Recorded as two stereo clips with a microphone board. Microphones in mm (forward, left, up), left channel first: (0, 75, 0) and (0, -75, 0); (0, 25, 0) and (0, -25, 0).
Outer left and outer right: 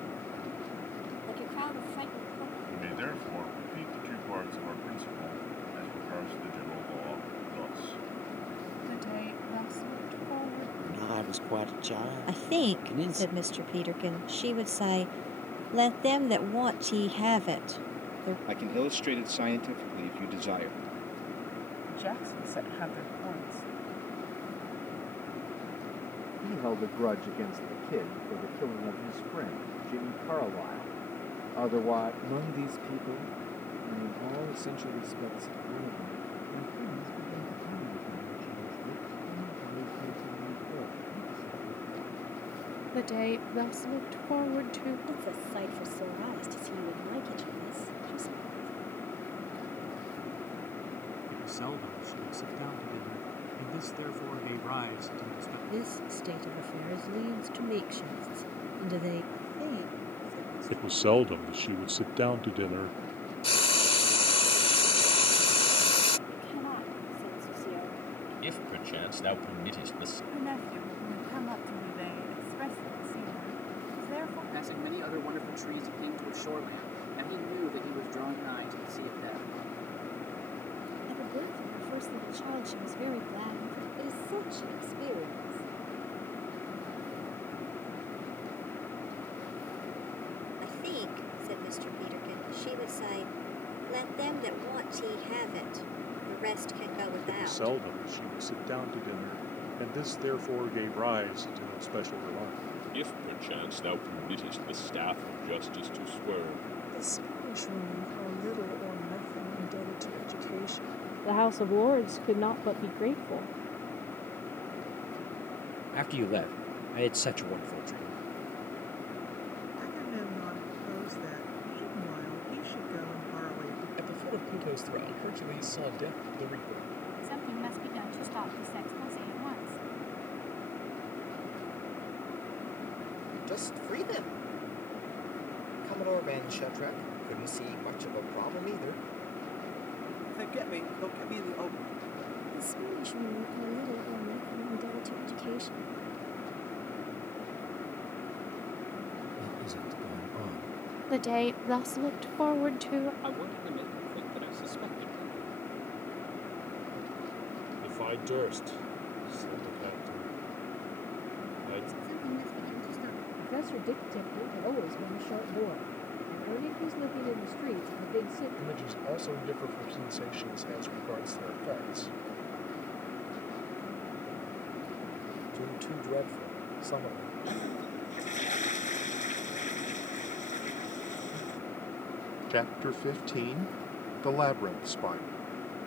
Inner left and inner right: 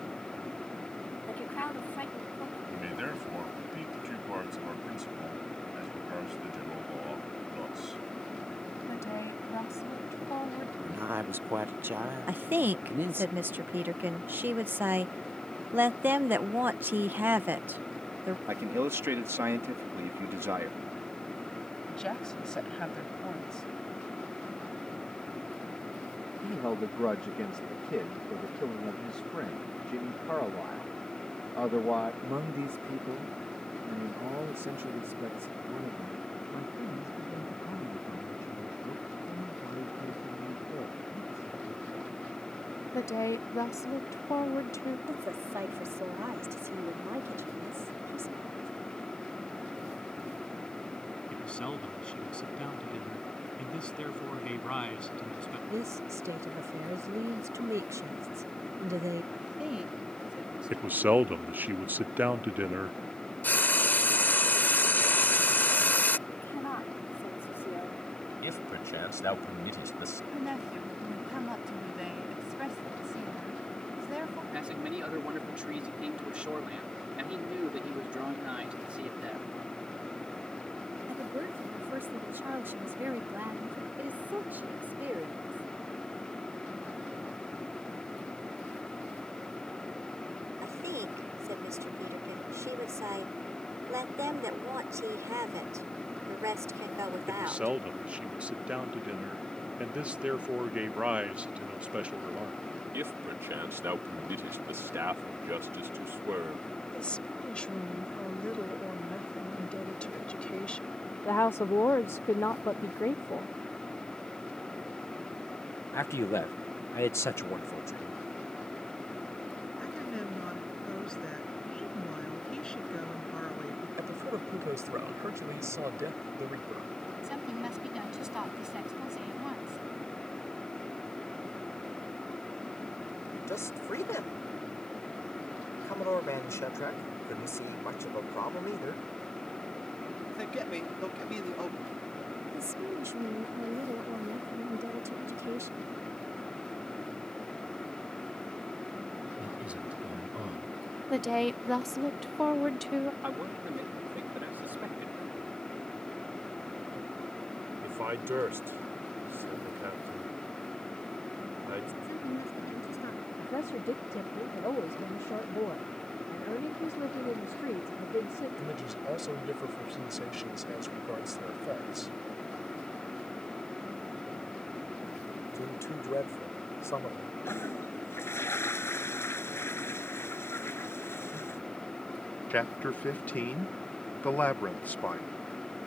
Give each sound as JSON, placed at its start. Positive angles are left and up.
{"t": 1.3, "sound": "a woman speaking", "side_deg": 35}
{"t": 2.7, "sound": "a man speaking", "side_deg": -10}
{"t": 8.9, "sound": "a woman speaking", "side_deg": 70}
{"t": 10.8, "sound": "a woman speaking", "side_deg": -45}
{"t": 12.3, "sound": "a woman speaking", "side_deg": -45}
{"t": 18.5, "sound": "a man speaking", "side_deg": -60}
{"t": 21.9, "sound": "a woman speaking", "side_deg": 15}
{"t": 26.4, "sound": "a man speaking", "side_deg": 20}
{"t": 32.2, "sound": "a man speaking", "side_deg": -55}
{"t": 36.5, "sound": "a man speaking", "side_deg": 70}
{"t": 42.9, "sound": "a woman speaking", "side_deg": 85}
{"t": 45.1, "sound": "a woman speaking", "side_deg": -65}
{"t": 51.3, "sound": "a man speaking", "side_deg": 20}
{"t": 55.7, "sound": "a woman speaking", "side_deg": -75}
{"t": 59.3, "sound": "a woman speaking", "side_deg": -20}
{"t": 60.7, "sound": "a man speaking", "side_deg": -40}
{"t": 63.4, "sound": "frying", "side_deg": 40}
{"t": 66.3, "sound": "a woman speaking", "side_deg": 50}
{"t": 68.4, "sound": "a man speaking", "side_deg": 70}
{"t": 70.3, "sound": "a woman speaking", "side_deg": -10}
{"t": 74.5, "sound": "a man speaking", "side_deg": -20}
{"t": 81.1, "sound": "a woman speaking", "side_deg": -45}
{"t": 84.0, "sound": "a woman speaking", "side_deg": -35}
{"t": 90.6, "sound": "a woman speaking", "side_deg": -80}
{"t": 97.3, "sound": "a man speaking", "side_deg": -25}
{"t": 102.9, "sound": "a man speaking", "side_deg": -55}
{"t": 106.9, "sound": "a woman speaking", "side_deg": 20}
{"t": 111.2, "sound": "a woman speaking", "side_deg": 50}
{"t": 115.9, "sound": "a man speaking", "side_deg": 70}
{"t": 119.8, "sound": "a woman speaking", "side_deg": 15}
{"t": 124.0, "sound": "a man speaking", "side_deg": -70}
{"t": 127.2, "sound": "a woman speaking", "side_deg": -15}
{"t": 133.5, "sound": "a man speaking", "side_deg": 70}
{"t": 140.2, "sound": "a man speaking", "side_deg": 15}
{"t": 142.5, "sound": "a woman speaking", "side_deg": -65}
{"t": 149.4, "sound": "a man speaking", "side_deg": -25}
{"t": 151.1, "sound": "a woman speaking", "side_deg": 0}
{"t": 153.2, "sound": "a man speaking", "side_deg": -40}
{"t": 157.8, "sound": "a man speaking", "side_deg": -50}
{"t": 162.0, "sound": "a woman speaking", "side_deg": 85}
{"t": 163.4, "sound": "a woman speaking", "side_deg": 60}
{"t": 168.6, "sound": "a man speaking", "side_deg": -5}
{"t": 175.5, "sound": "a man speaking", "side_deg": 70}
{"t": 177.4, "sound": "a toilet flushing", "side_deg": 55}
{"t": 182.5, "sound": "a man speaking", "side_deg": 35}